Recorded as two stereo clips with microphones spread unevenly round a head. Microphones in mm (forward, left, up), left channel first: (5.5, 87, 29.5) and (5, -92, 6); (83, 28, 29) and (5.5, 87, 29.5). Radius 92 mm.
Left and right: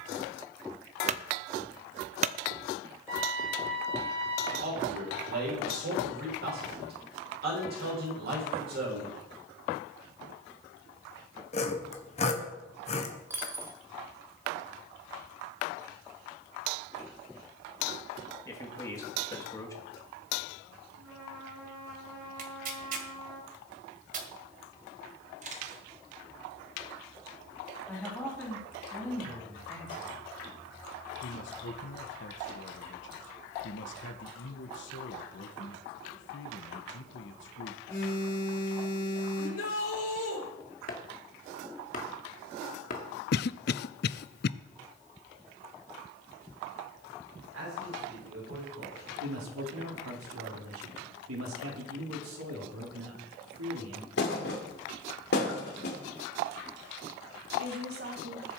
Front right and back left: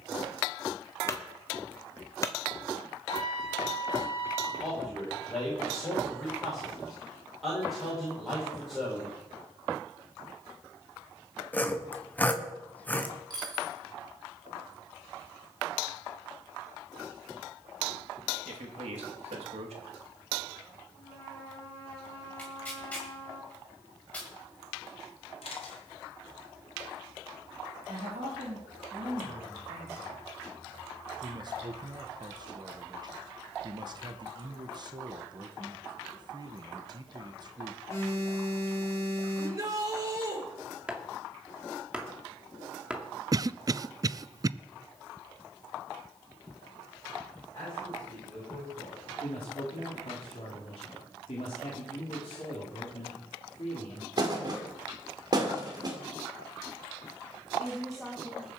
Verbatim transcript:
Carpenter claimed a sort of repulsiveness, unintelligent life of its own. If you please, said Scrooge. I have often wondered, you must open your heart to religion. You must have the inward soul broken, feeling the deeper its root. No! As we speak, we must open our hearts to our religion. We must have the inward soil broken up, freely and Is this all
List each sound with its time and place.
1.1 s a clunk: 75° right, 0.6 m
3.1 s a trumpet: 105° right, 5.5 m
4.6 s a man speaking: 125° right, 7 m
11.5 s sawing: 35° left, 1.5 m
13.3 s a dropped coin: 170° right, 1.9 m
18.4 s a man speaking: 160° left, 2 m
20.9 s a trumpet: 110° right, 9.5 m
22.4 s tearing paper: 110° right, 1.9 m
25.4 s a camera shutter: 40° right, 2.5 m
27.9 s a man speaking: 175° left, 4 m
31.2 s a man speaking: 105° left, 1.4 m
37.9 s a phone buzzing: 20° left, 5.5 m
39.4 s a shout: 95° left, 5.5 m
40.9 s chopping: 65° left, 1.9 m
43.3 s a cough: 100° left, 0.5 m
47.5 s a man speaking: 110° right, 9.5 m
49.2 s a man speaking: 95° right, 3.5 m
54.2 s a thud: 105° left, 2.5 m
57.6 s a woman speaking: 125° right, 2 m